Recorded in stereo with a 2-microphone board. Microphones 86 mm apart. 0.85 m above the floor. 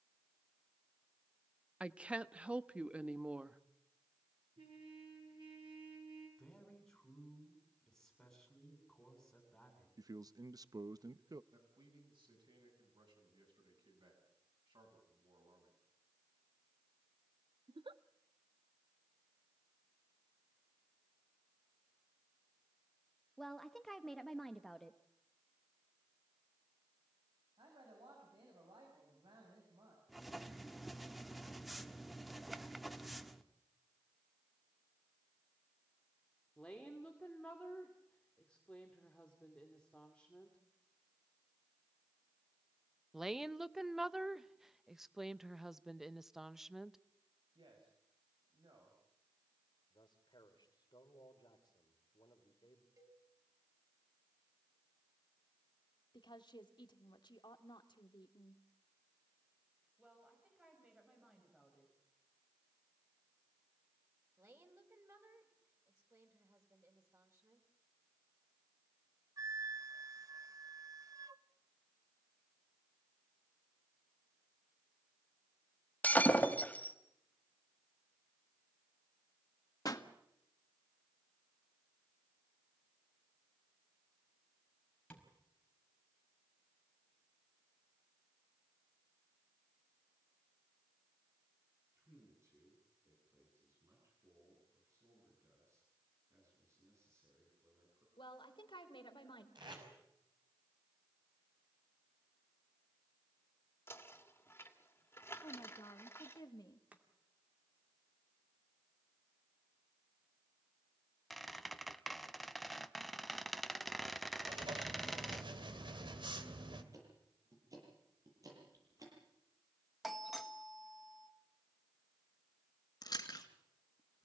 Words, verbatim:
I can't help you anymore. Very true, especially corset backing. He feels indisposed and ill. That fleeting satanic impression of yesterday came back sharper and more alarming. Well, I think I've made up my mind about it. I'd rather watch a bit of a rifle drown this much. Lane looking mother? Exclaimed her husband in astonishment. Lane looking mother? Exclaimed her husband in astonishment. Yes. No. Thus perished Stonewall Jackson, one of the eight. Because she has eaten what she ought not to have eaten. Well, I think I've made up my mind about it. Lane looking mother? Exclaimed her husband in astonishment. Between the two, they placed as much gold or silver dust as was necessary for their purpose. Well, I think I've made up my mind. Oh, my darling, forgive me.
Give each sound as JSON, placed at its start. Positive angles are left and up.
{"t": 1.8, "sound": "a woman speaking", "side_deg": -15, "distance_m": 0.9}
{"t": 4.6, "sound": "a trumpet", "side_deg": -85, "distance_m": 6.5}
{"t": 6.4, "sound": "a man speaking", "side_deg": 5, "distance_m": 8.5}
{"t": 10.0, "sound": "a man speaking", "side_deg": -50, "distance_m": 0.5}
{"t": 11.5, "sound": "a man speaking", "side_deg": -75, "distance_m": 7.5}
{"t": 17.7, "sound": "a giggle", "side_deg": -85, "distance_m": 0.7}
{"t": 23.4, "sound": "a woman speaking", "side_deg": 5, "distance_m": 0.8}
{"t": 27.6, "sound": "a man speaking", "side_deg": -75, "distance_m": 6.5}
{"t": 30.1, "sound": "writing", "side_deg": 0, "distance_m": 1.0}
{"t": 36.6, "sound": "a woman speaking", "side_deg": 15, "distance_m": 2.5}
{"t": 43.1, "sound": "a woman speaking", "side_deg": -5, "distance_m": 0.6}
{"t": 47.5, "sound": "a man speaking", "side_deg": -65, "distance_m": 5.0}
{"t": 49.9, "sound": "a man speaking", "side_deg": 60, "distance_m": 3.5}
{"t": 53.0, "sound": "a cowbell", "side_deg": -45, "distance_m": 4.5}
{"t": 56.1, "sound": "a woman speaking", "side_deg": 65, "distance_m": 1.7}
{"t": 60.0, "sound": "a woman speaking", "side_deg": -10, "distance_m": 6.0}
{"t": 64.4, "sound": "a woman speaking", "side_deg": -40, "distance_m": 3.0}
{"t": 69.4, "sound": "a flute", "side_deg": -45, "distance_m": 0.6}
{"t": 76.0, "sound": "breaking glass", "side_deg": 20, "distance_m": 1.9}
{"t": 79.8, "sound": "a pop", "side_deg": 45, "distance_m": 1.5}
{"t": 85.1, "sound": "tapping", "side_deg": 15, "distance_m": 4.5}
{"t": 92.0, "sound": "a man speaking", "side_deg": -35, "distance_m": 9.5}
{"t": 98.2, "sound": "a woman speaking", "side_deg": 80, "distance_m": 3.5}
{"t": 99.5, "sound": "tape being pulled", "side_deg": -65, "distance_m": 6.0}
{"t": 103.9, "sound": "knocking", "side_deg": 30, "distance_m": 2.0}
{"t": 105.4, "sound": "a woman speaking", "side_deg": 50, "distance_m": 1.3}
{"t": 106.9, "sound": "chopping", "side_deg": -15, "distance_m": 2.5}
{"t": 111.3, "sound": "a squeak", "side_deg": 0, "distance_m": 0.7}
{"t": 114.4, "sound": "writing", "side_deg": -70, "distance_m": 2.0}
{"t": 116.9, "sound": "ticking", "side_deg": -45, "distance_m": 9.0}
{"t": 120.0, "sound": "a doorbell", "side_deg": -5, "distance_m": 1.6}
{"t": 123.0, "sound": "chewing", "side_deg": 55, "distance_m": 2.0}